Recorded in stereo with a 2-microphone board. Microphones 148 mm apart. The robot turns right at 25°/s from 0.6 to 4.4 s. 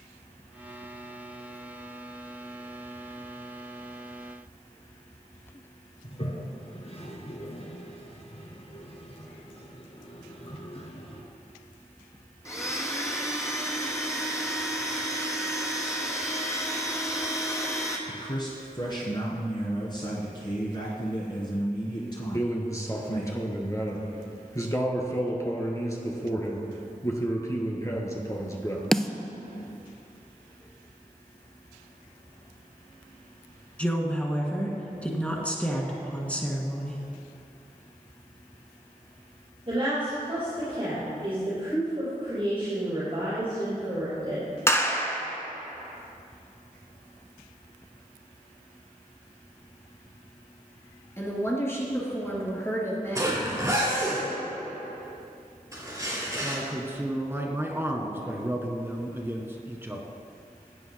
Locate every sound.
6.0 s a toilet flushing: 40° left (ahead or behind), 1.3 m
12.4 s a blender: 20° left (ahead or behind), 1.2 m
18.1 s a man speaking: 30° left (ahead or behind), 1.2 m
22.3 s a man speaking: 20° left (ahead or behind), 1.7 m
28.9 s a snare drum: centre (ahead or behind), 0.6 m
33.8 s a woman speaking: 10° left (ahead or behind), 1.5 m
39.7 s a woman speaking: 35° right (ahead or behind), 3.5 m
44.7 s a clap: 20° left (ahead or behind), 1.1 m
51.2 s a woman speaking: 15° left (ahead or behind), 2.5 m
53.1 s a zipper: 20° right (ahead or behind), 3 m
56.4 s a man speaking: 15° right (ahead or behind), 1.2 m